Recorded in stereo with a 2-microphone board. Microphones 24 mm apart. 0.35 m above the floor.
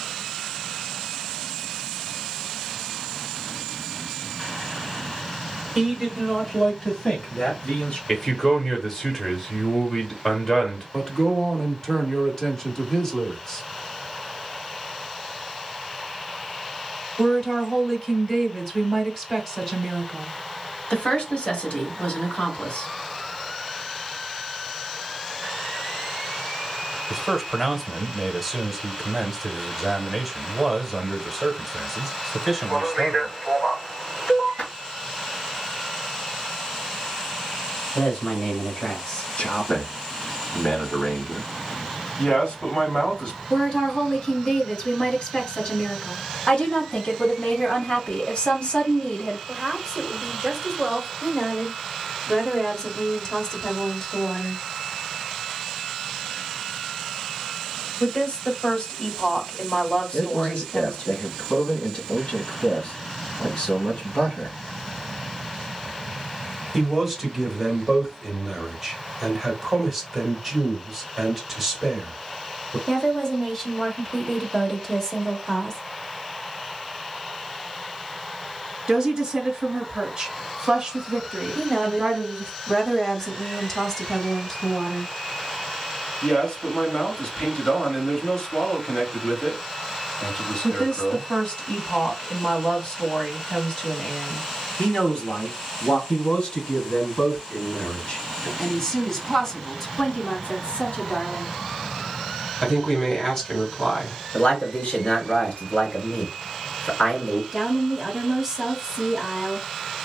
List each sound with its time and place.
5.8 s a man speaking: 35° right (ahead or behind), 1.4 m; by 8.0 s 45° left (ahead or behind), 2 m
8.1 s a man speaking: 15° left (ahead or behind), 1.0 m
10.9 s a man speaking: 20° left (ahead or behind), 0.9 m
17.2 s a woman speaking: 15° left (ahead or behind), 1.0 m
20.9 s a woman speaking: 50° left (ahead or behind), 1.6 m
27.1 s a man speaking: centre (ahead or behind), 1.0 m
32.5 s a man speaking: 50° left (ahead or behind), 1.9 m
37.9 s a woman speaking: 35° left (ahead or behind), 1.1 m
39.4 s a man speaking: 55° left (ahead or behind), 1.9 m
42.2 s a man speaking: 45° left (ahead or behind), 2.5 m
43.5 s a woman speaking: 40° left (ahead or behind), 1.6 m
46.5 s a woman speaking: 50° left (ahead or behind), 1.6 m
49.5 s a woman speaking: centre (ahead or behind), 1.5 m
51.2 s a woman speaking: 25° left (ahead or behind), 1.0 m
58.0 s a woman speaking: 35° left (ahead or behind), 1.5 m
60.1 s a man speaking: 60° left (ahead or behind), 1.7 m
66.7 s a man speaking: 15° right (ahead or behind), 1.3 m
72.9 s a woman speaking: 10° left (ahead or behind), 0.8 m
78.9 s a woman speaking: 35° right (ahead or behind), 1.1 m
81.5 s a woman speaking: 5° left (ahead or behind), 1.4 m
86.2 s a man speaking: 30° left (ahead or behind), 1.8 m
90.6 s a woman speaking: 30° left (ahead or behind), 2 m
94.8 s a man speaking: 40° left (ahead or behind), 2.5 m
96.1 s a man speaking: 45° left (ahead or behind), 2.5 m
98.6 s a woman speaking: 10° left (ahead or behind), 1.6 m
100.0 s a woman speaking: 50° left (ahead or behind), 2 m
102.6 s a man speaking: 15° left (ahead or behind), 1.4 m
104.3 s a man speaking: 50° left (ahead or behind), 2.5 m
107.5 s a woman speaking: 20° right (ahead or behind), 1.3 m